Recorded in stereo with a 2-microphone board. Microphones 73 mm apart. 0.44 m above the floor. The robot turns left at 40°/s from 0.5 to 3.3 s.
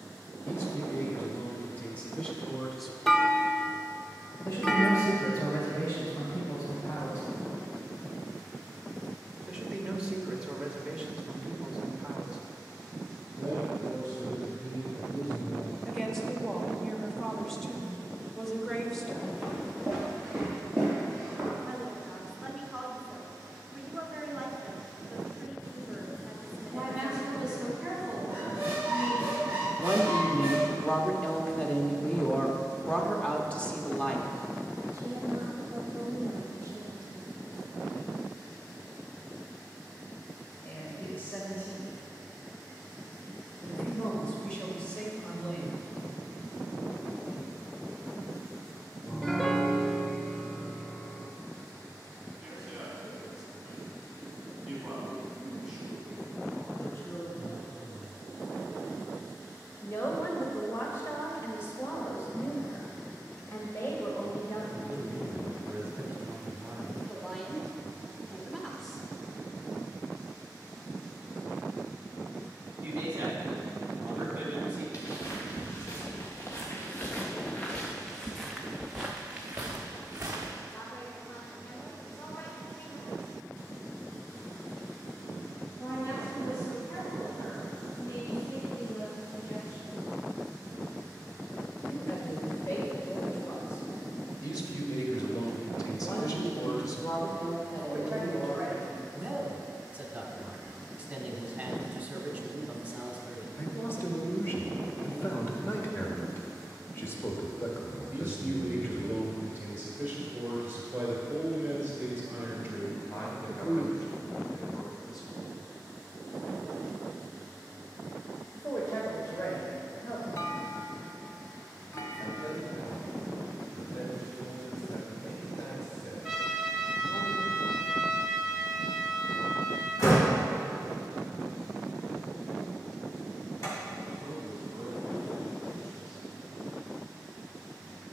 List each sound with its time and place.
0.5 s a man speaking: 25° left (ahead or behind), 1.3 m; by 3.0 s 5° left (ahead or behind), 1.3 m
3.1 s a clunk: 5° left (ahead or behind), 0.7 m; by 5.3 s 10° left (ahead or behind), 0.7 m
4.5 s a man speaking: 55° left (ahead or behind), 2.5 m
9.5 s a man speaking: 15° right (ahead or behind), 1.3 m
13.4 s a man speaking: 45° right (ahead or behind), 2.5 m
15.8 s a woman speaking: 5° left (ahead or behind), 1.4 m
19.4 s footsteps: 5° left (ahead or behind), 3 m; by 21.5 s 15° right (ahead or behind), 4.5 m
21.6 s a woman speaking: centre (ahead or behind), 1.5 m
26.7 s a woman speaking: 10° right (ahead or behind), 3.5 m
28.3 s a squeak: 25° right (ahead or behind), 2.5 m
29.8 s a woman speaking: 15° left (ahead or behind), 1.0 m
34.9 s a woman speaking: 45° right (ahead or behind), 2.5 m
40.6 s a man speaking: 30° left (ahead or behind), 1.7 m
43.6 s a man speaking: 15° left (ahead or behind), 2.5 m
49.1 s a piano: 5° left (ahead or behind), 0.5 m
52.3 s a man speaking: 5° right (ahead or behind), 3.5 m
56.7 s a man speaking: 50° left (ahead or behind), 3 m
59.8 s a woman speaking: 40° left (ahead or behind), 1.8 m
64.7 s a man speaking: 30° right (ahead or behind), 1.3 m
67.1 s a woman speaking: 5° left (ahead or behind), 1.0 m
72.8 s a man speaking: 25° right (ahead or behind), 3 m
74.9 s footsteps: 50° left (ahead or behind), 2.5 m; by 80.5 s 40° right (ahead or behind), 1.7 m
80.6 s a woman speaking: 40° left (ahead or behind), 1.7 m
85.8 s a woman speaking: 45° left (ahead or behind), 3 m
91.9 s a woman speaking: 45° left (ahead or behind), 1.8 m
94.4 s a man speaking: 60° left (ahead or behind), 1.4 m
96.0 s a woman speaking: 45° left (ahead or behind), 1.6 m
97.7 s a man speaking: 10° right (ahead or behind), 2 m
99.1 s a man speaking: 20° right (ahead or behind), 1.3 m
103.6 s a man speaking: 35° left (ahead or behind), 1.3 m
108.1 s a man speaking: 25° right (ahead or behind), 1.5 m
112.9 s a man speaking: 70° left (ahead or behind), 2.5 m
118.5 s a man speaking: 45° left (ahead or behind), 1.5 m
120.4 s a clunk: 50° left (ahead or behind), 0.8 m
122.2 s a man speaking: 60° left (ahead or behind), 3 m
126.2 s a trumpet: centre (ahead or behind), 2.5 m
130.0 s a door slam: 50° left (ahead or behind), 3 m
134.1 s a man speaking: 55° right (ahead or behind), 3 m